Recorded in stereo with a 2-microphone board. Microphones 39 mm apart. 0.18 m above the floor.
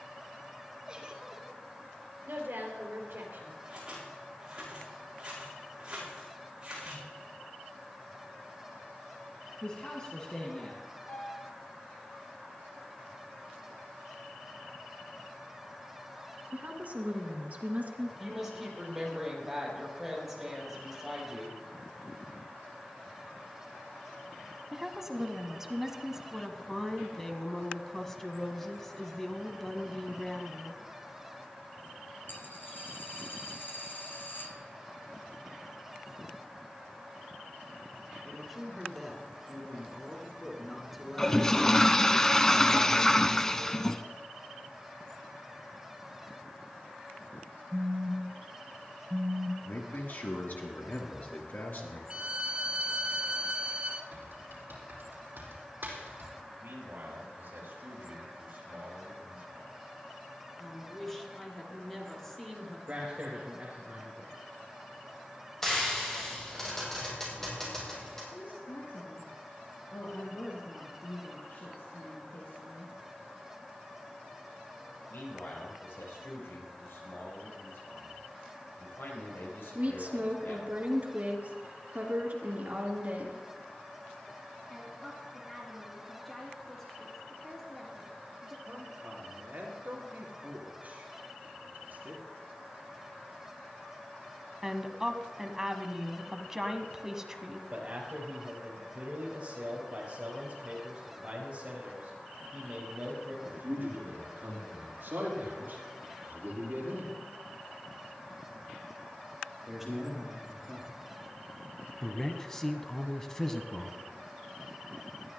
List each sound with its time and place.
0.9 s a giggle: 25° right (ahead or behind), 1.8 m
2.2 s a woman speaking: 65° right (ahead or behind), 4 m
3.6 s scissors: 30° right (ahead or behind), 7 m
9.6 s a man speaking: 25° left (ahead or behind), 1.7 m
11.1 s a piano: 65° left (ahead or behind), 5 m
16.5 s a woman speaking: 45° right (ahead or behind), 1.9 m
18.2 s a woman speaking: 10° right (ahead or behind), 5.5 m
24.7 s a woman speaking: 10° right (ahead or behind), 1.0 m
26.3 s a woman speaking: 10° left (ahead or behind), 1.3 m
32.3 s a dropped coin: 65° left (ahead or behind), 1.4 m
38.2 s a man speaking: centre (ahead or behind), 2.5 m
41.2 s a toilet flushing: 15° left (ahead or behind), 0.5 m
47.7 s a phone buzzing: 55° right (ahead or behind), 2 m
49.6 s a man speaking: 55° left (ahead or behind), 2.5 m
52.1 s a violin: 30° right (ahead or behind), 0.6 m
54.1 s typing on a keyboard: 65° right (ahead or behind), 4.5 m
56.6 s a man speaking: 60° right (ahead or behind), 4 m
60.6 s a woman speaking: 10° left (ahead or behind), 3 m
62.9 s a man speaking: 40° right (ahead or behind), 2.5 m
65.6 s frying: 10° left (ahead or behind), 6.5 m
68.3 s a woman speaking: 70° left (ahead or behind), 3.5 m
75.1 s a man speaking: 75° left (ahead or behind), 5.5 m
79.8 s a woman speaking: 45° right (ahead or behind), 2.5 m
84.7 s a woman speaking: 5° left (ahead or behind), 3 m
88.7 s a man speaking: 50° right (ahead or behind), 3 m
94.6 s a woman speaking: 15° right (ahead or behind), 1.0 m
97.7 s a man speaking: 35° right (ahead or behind), 5 m
103.5 s a man speaking: 55° right (ahead or behind), 5.5 m
109.7 s a man speaking: 5° right (ahead or behind), 4 m
112.0 s a man speaking: 15° left (ahead or behind), 1.0 m